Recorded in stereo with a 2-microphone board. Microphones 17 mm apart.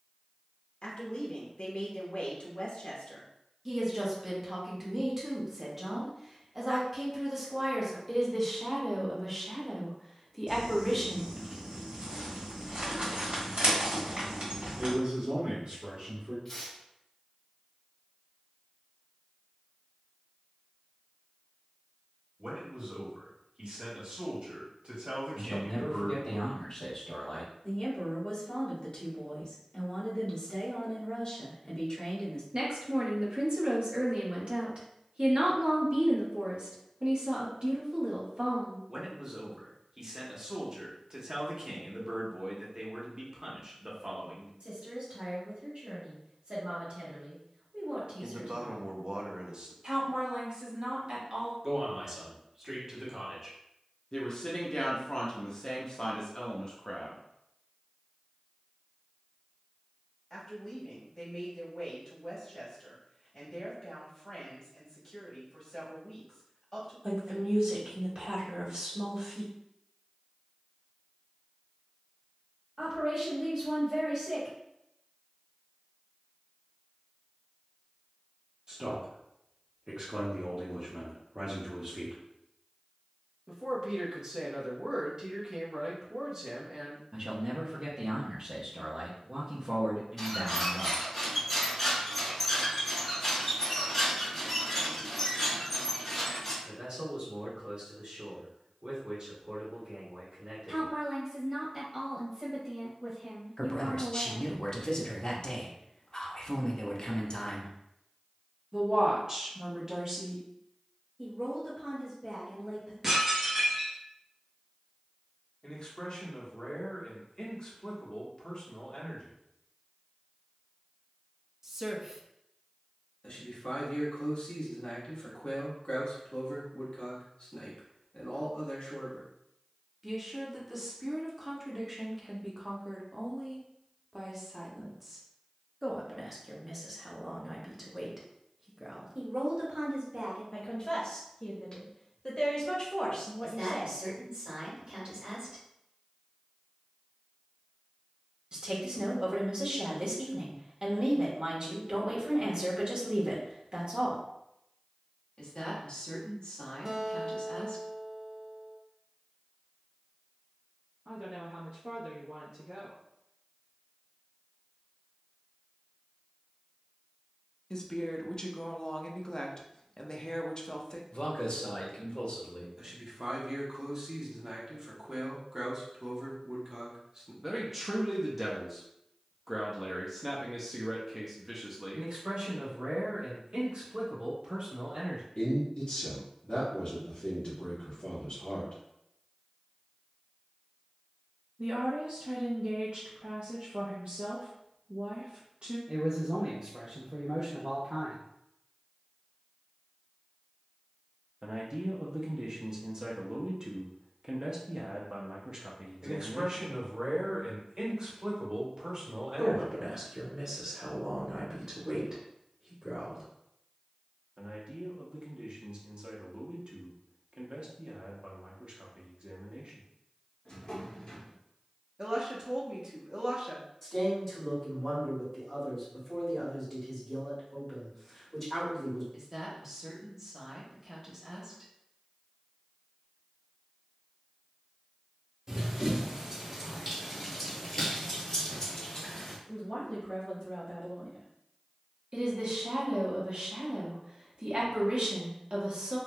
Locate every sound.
0.8 s a woman speaking: 60° left (ahead or behind), 1.0 m
3.6 s a woman speaking: 5° right (ahead or behind), 0.8 m
8.1 s a woman speaking: 5° left (ahead or behind), 0.7 m
10.5 s crumpling: 70° right (ahead or behind), 1.2 m
14.8 s a man speaking: 60° right (ahead or behind), 1.1 m
16.4 s tearing paper: centre (ahead or behind), 1.4 m
22.4 s a man speaking: 75° right (ahead or behind), 1.3 m
25.4 s a man speaking: 30° left (ahead or behind), 1.6 m
27.6 s a woman speaking: 40° left (ahead or behind), 1.4 m
32.5 s a woman speaking: 60° right (ahead or behind), 1.1 m
38.9 s a man speaking: 30° right (ahead or behind), 0.8 m
44.6 s a woman speaking: 65° right (ahead or behind), 1.6 m
48.2 s a man speaking: 40° right (ahead or behind), 0.6 m
49.8 s a woman speaking: 50° right (ahead or behind), 1.2 m
51.6 s a man speaking: 20° right (ahead or behind), 1.1 m
54.1 s a woman speaking: 40° left (ahead or behind), 0.6 m
60.3 s a woman speaking: 25° left (ahead or behind), 1.9 m
67.0 s a woman speaking: 60° right (ahead or behind), 1.4 m
72.8 s a woman speaking: 30° right (ahead or behind), 1.5 m
78.7 s a man speaking: 40° right (ahead or behind), 0.9 m
83.5 s a man speaking: 30° right (ahead or behind), 1.0 m
87.1 s a man speaking: 40° right (ahead or behind), 0.7 m
90.2 s a squeak: 10° left (ahead or behind), 1.8 m
96.7 s a man speaking: 60° right (ahead or behind), 1.6 m
100.7 s a woman speaking: 10° right (ahead or behind), 0.7 m
103.6 s a man speaking: 40° left (ahead or behind), 0.6 m
108.7 s a woman speaking: 30° right (ahead or behind), 1.3 m
111.2 s a woman speaking: 10° right (ahead or behind), 0.9 m
113.0 s dishes clattering: 20° right (ahead or behind), 0.9 m
115.6 s a man speaking: 45° left (ahead or behind), 1.2 m
121.6 s a woman speaking: 20° right (ahead or behind), 0.5 m
123.2 s a man speaking: 55° left (ahead or behind), 1.2 m
130.0 s a woman speaking: 5° right (ahead or behind), 0.7 m
135.8 s a woman speaking: 5° right (ahead or behind), 0.8 m
139.2 s a woman speaking: 80° right, 1.1 m
140.5 s a woman speaking: 45° left (ahead or behind), 0.6 m
143.4 s a woman speaking: 60° right (ahead or behind), 1.9 m
148.5 s a woman speaking: 45° right (ahead or behind), 1.1 m
155.4 s a woman speaking: 55° left (ahead or behind), 1.3 m
156.8 s a guitar: 25° right (ahead or behind), 0.7 m
161.1 s a woman speaking: 60° right (ahead or behind), 1.2 m
167.7 s a woman speaking: 35° left (ahead or behind), 0.5 m
171.1 s a man speaking: 60° left (ahead or behind), 0.9 m
172.8 s a man speaking: 35° right (ahead or behind), 0.9 m
177.4 s a man speaking: 5° right (ahead or behind), 0.5 m
181.9 s a man speaking: 75° right (ahead or behind), 1.5 m
185.3 s a man speaking: 55° left (ahead or behind), 1.2 m
191.6 s a woman speaking: 65° right (ahead or behind), 0.7 m
195.9 s a man speaking: 30° right (ahead or behind), 0.6 m
201.4 s a man speaking: 30° right (ahead or behind), 0.5 m
206.0 s a man speaking: 40° right (ahead or behind), 1.2 m
209.4 s a woman speaking: 25° right (ahead or behind), 1.2 m
214.4 s a man speaking: 50° right (ahead or behind), 0.8 m
220.4 s a drawer: 40° left (ahead or behind), 1.2 m
222.0 s a woman speaking: 35° right (ahead or behind), 0.7 m
223.8 s a man speaking: 10° left (ahead or behind), 1.9 m
229.1 s a woman speaking: 15° right (ahead or behind), 0.8 m
235.5 s running footsteps: 40° right (ahead or behind), 1.3 m; by 239.4 s 25° left (ahead or behind), 2 m
239.5 s a woman speaking: 50° left (ahead or behind), 1.2 m
242.1 s a woman speaking: 60° right (ahead or behind), 1.0 m